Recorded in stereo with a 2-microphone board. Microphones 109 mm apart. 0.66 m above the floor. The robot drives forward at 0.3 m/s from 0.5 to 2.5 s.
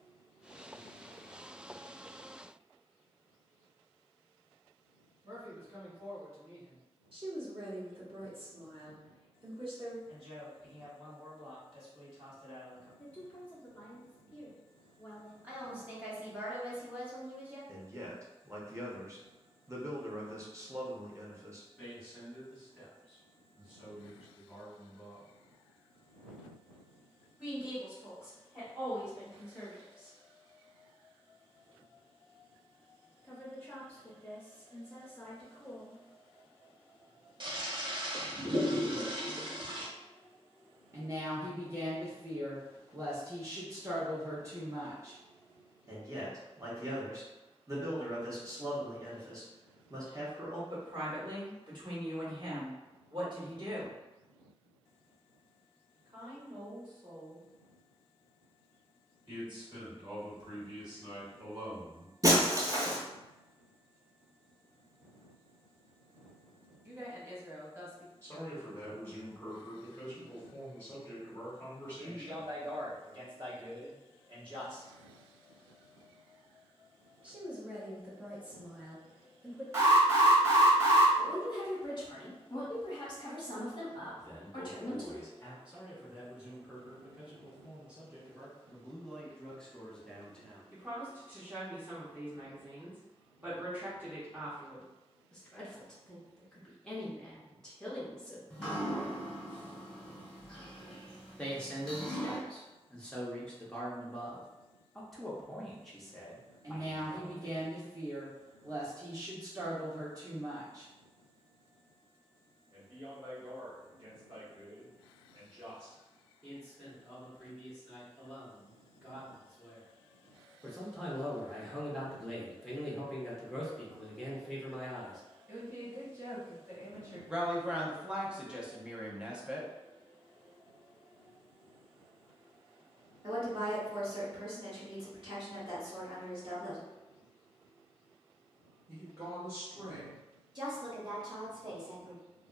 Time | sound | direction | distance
5.2 | a man speaking | 40° right (ahead or behind) | 1.3 m
7.1 | a woman speaking | 55° right (ahead or behind) | 1.0 m
10.1 | a man speaking | 55° right (ahead or behind) | 1.5 m
13.0 | a woman speaking | 15° left (ahead or behind) | 1.0 m
15.4 | a woman speaking | 15° right (ahead or behind) | 1.0 m
17.7 | a man speaking | 30° right (ahead or behind) | 0.5 m
21.8 | a man speaking | centre (ahead or behind) | 2.0 m
27.4 | a woman speaking | 5° right (ahead or behind) | 1.8 m
33.2 | a woman speaking | 15° left (ahead or behind) | 0.7 m
37.4 | a toilet flushing | 50° right (ahead or behind) | 0.6 m
40.9 | a woman speaking | 30° right (ahead or behind) | 0.6 m
45.9 | a man speaking | 30° right (ahead or behind) | 1.0 m
50.7 | a woman speaking | 45° right (ahead or behind) | 1.5 m
56.0 | a woman speaking | 45° right (ahead or behind) | 1.5 m
59.3 | a man speaking | 45° right (ahead or behind) | 1.9 m
62.2 | breaking glass | 35° right (ahead or behind) | 0.8 m
66.8 | a woman speaking | 25° right (ahead or behind) | 0.8 m
68.2 | a man speaking | 15° left (ahead or behind) | 1.4 m
72.0 | a man speaking | 45° right (ahead or behind) | 1.1 m
77.2 | a woman speaking | 10° right (ahead or behind) | 0.6 m
79.7 | an alarm | 30° right (ahead or behind) | 1.0 m
81.2 | a woman speaking | 45° left (ahead or behind) | 1.0 m
84.2 | a man speaking | 25° left (ahead or behind) | 1.0 m
85.7 | a man speaking | 10° right (ahead or behind) | 0.6 m
88.7 | a man speaking | 5° left (ahead or behind) | 0.7 m
90.7 | a woman speaking | 15° right (ahead or behind) | 0.9 m
95.3 | a woman speaking | 10° left (ahead or behind) | 0.6 m
98.5 | dripping | 5° left (ahead or behind) | 1.8 m
101.4 | a man speaking | 10° left (ahead or behind) | 0.7 m
105.0 | a man speaking | 5° left (ahead or behind) | 0.5 m
106.6 | a woman speaking | 35° right (ahead or behind) | 1.1 m
112.7 | a man speaking | 50° right (ahead or behind) | 1.3 m
116.4 | a man speaking | 5° left (ahead or behind) | 1.4 m
120.6 | a man speaking | centre (ahead or behind) | 0.8 m
125.5 | a woman speaking | 35° right (ahead or behind) | 1.4 m
127.3 | a woman speaking | 10° right (ahead or behind) | 0.6 m
133.2 | a woman speaking | 50° right (ahead or behind) | 1.4 m
138.9 | a woman speaking | 30° right (ahead or behind) | 1.0 m
140.6 | a woman speaking | 45° right (ahead or behind) | 1.0 m